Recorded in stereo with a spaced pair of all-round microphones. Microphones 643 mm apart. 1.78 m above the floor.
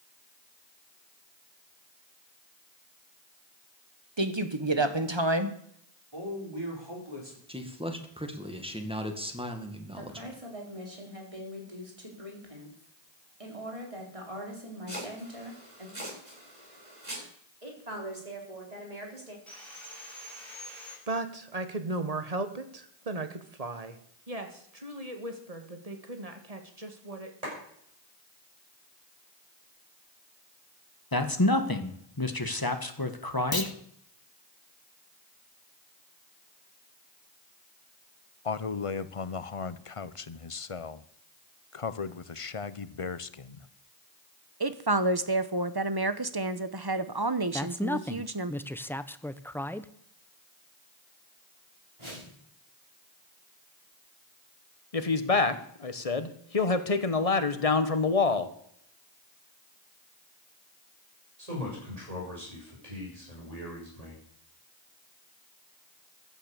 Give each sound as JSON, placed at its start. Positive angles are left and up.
{"t": 4.2, "sound": "a woman speaking", "side_deg": -45, "distance_m": 1.6}
{"t": 6.1, "sound": "a man speaking", "side_deg": -40, "distance_m": 6.0}
{"t": 7.5, "sound": "a man speaking", "side_deg": -10, "distance_m": 2.0}
{"t": 10.0, "sound": "a woman speaking", "side_deg": -60, "distance_m": 4.5}
{"t": 14.9, "sound": "chopping", "side_deg": -55, "distance_m": 9.0}
{"t": 17.6, "sound": "a woman speaking", "side_deg": -85, "distance_m": 4.5}
{"t": 19.5, "sound": "sawing", "side_deg": 0, "distance_m": 6.5}
{"t": 21.1, "sound": "a woman speaking", "side_deg": -70, "distance_m": 1.4}
{"t": 24.3, "sound": "a woman speaking", "side_deg": -65, "distance_m": 2.0}
{"t": 27.4, "sound": "a clap", "side_deg": -70, "distance_m": 8.5}
{"t": 31.1, "sound": "a man speaking", "side_deg": 35, "distance_m": 1.6}
{"t": 33.5, "sound": "a clunk", "side_deg": 35, "distance_m": 1.3}
{"t": 38.5, "sound": "a man speaking", "side_deg": 55, "distance_m": 0.8}
{"t": 44.6, "sound": "a woman speaking", "side_deg": -35, "distance_m": 0.9}
{"t": 47.5, "sound": "a man speaking", "side_deg": 5, "distance_m": 0.7}
{"t": 52.0, "sound": "a whoosh", "side_deg": -45, "distance_m": 6.0}
{"t": 54.9, "sound": "a man speaking", "side_deg": 60, "distance_m": 1.3}
{"t": 61.4, "sound": "a man speaking", "side_deg": -70, "distance_m": 7.5}